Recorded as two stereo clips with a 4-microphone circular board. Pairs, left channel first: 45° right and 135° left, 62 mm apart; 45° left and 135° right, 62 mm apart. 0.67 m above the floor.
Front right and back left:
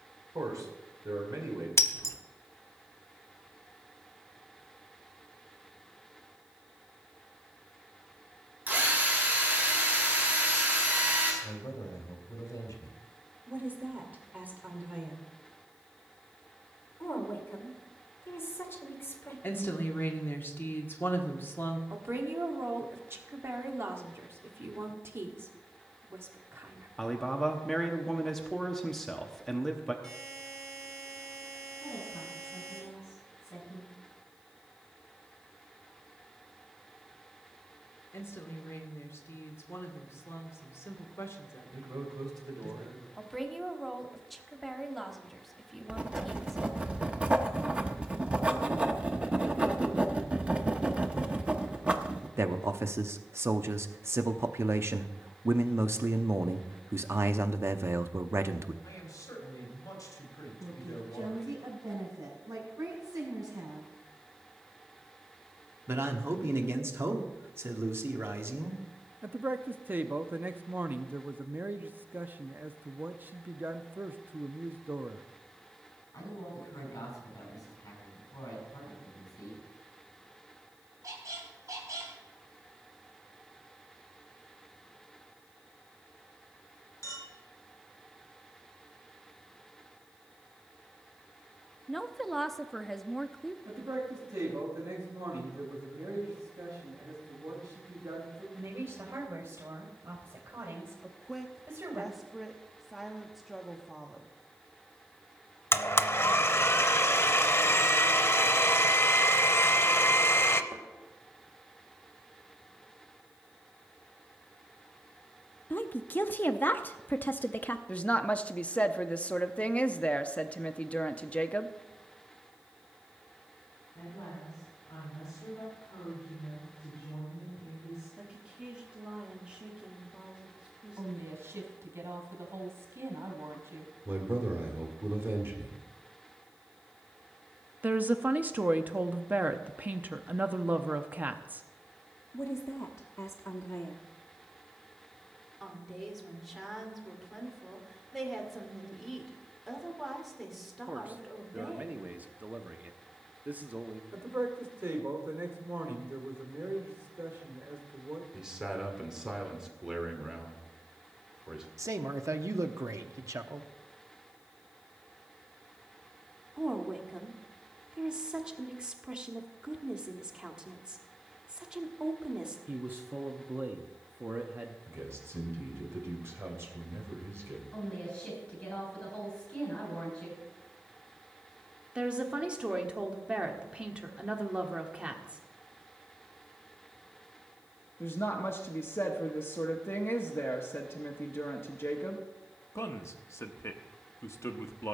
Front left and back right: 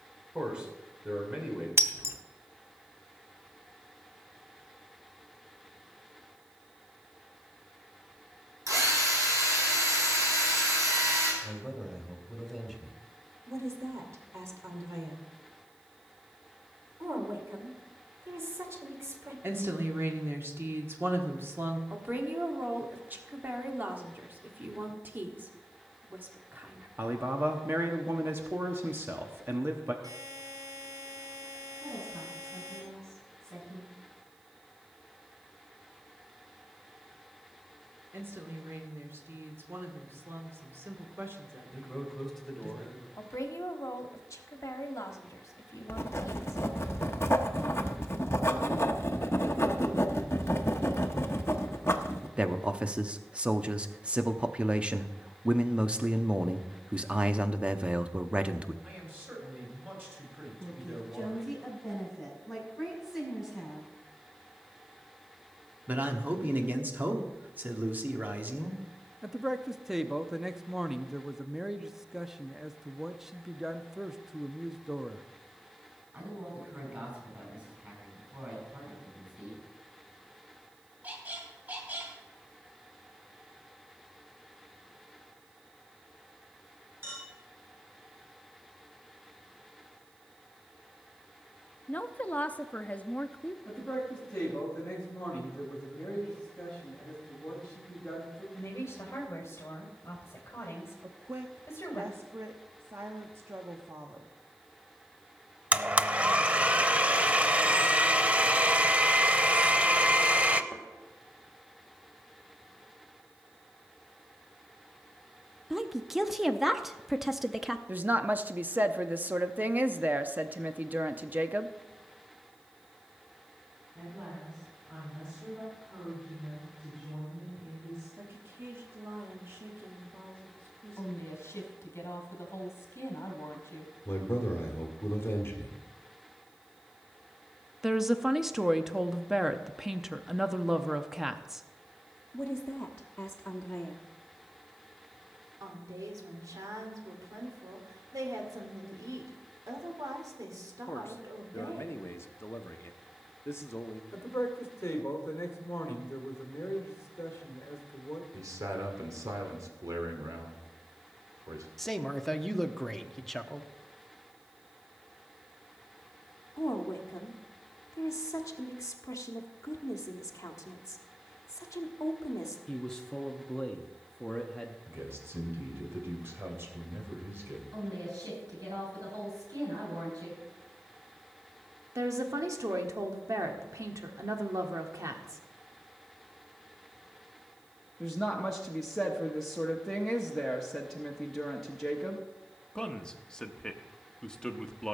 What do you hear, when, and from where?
0.3 s a man speaking: 155° left, 3 m
1.8 s breaking glass: 90° right, 0.8 m
8.7 s a drill: 165° right, 5 m
11.4 s a man speaking: 45° right, 2 m
13.5 s a woman speaking: 170° right, 2 m
17.0 s a woman speaking: 95° right, 2 m
19.4 s a woman speaking: 95° right, 1.7 m
21.9 s a woman speaking: 175° left, 1.6 m
27.0 s a man speaking: 130° right, 0.9 m
30.0 s a buzzer: 125° right, 3.5 m
31.8 s a woman speaking: 95° right, 6.5 m
38.1 s a woman speaking: 90° right, 1.8 m
41.7 s a man speaking: 130° left, 3 m
43.2 s a woman speaking: 40° left, 1.4 m
45.9 s writing: 70° left, 0.9 m
52.4 s a man speaking: 160° left, 0.7 m
58.8 s a man speaking: 75° right, 4 m
60.6 s a woman speaking: 145° left, 5 m
65.9 s a man speaking: 170° left, 1.3 m
69.2 s a man speaking: 150° left, 0.6 m
76.1 s a man speaking: 70° right, 7 m
81.0 s a squeak: 165° left, 2.5 m
87.0 s a clink: 85° right, 4.5 m
91.9 s a woman speaking: 35° left, 0.5 m
93.7 s a man speaking: 125° left, 4 m
98.5 s a woman speaking: 100° left, 3.5 m
101.0 s a woman speaking: 140° right, 0.7 m
105.7 s a blender: 75° right, 0.5 m
110.7 s a thud: 130° left, 2 m
115.7 s a woman speaking: 55° right, 0.5 m
117.9 s a woman speaking: 100° right, 0.6 m
124.0 s a woman speaking: 75° right, 5 m
128.2 s a woman speaking: 160° right, 1.5 m
131.0 s a woman speaking: 90° left, 3.5 m
134.1 s a man speaking: 90° left, 2 m
137.8 s a woman speaking: 150° left, 0.7 m
142.3 s a woman speaking: 20° right, 1.0 m
145.6 s a woman speaking: 135° right, 2.5 m
150.9 s a man speaking: 80° left, 0.8 m
154.1 s a man speaking: 90° left, 2 m
158.3 s a man speaking: 145° right, 2 m
161.8 s a man speaking: 130° left, 0.8 m
166.6 s a woman speaking: 60° left, 1.2 m
172.7 s a man speaking: 115° left, 0.9 m
174.9 s a man speaking: straight behind, 2.5 m
177.7 s a woman speaking: 120° right, 7.5 m
181.9 s a woman speaking: 155° right, 1.3 m
188.0 s a woman speaking: 40° right, 0.9 m
192.8 s a man speaking: 30° right, 0.9 m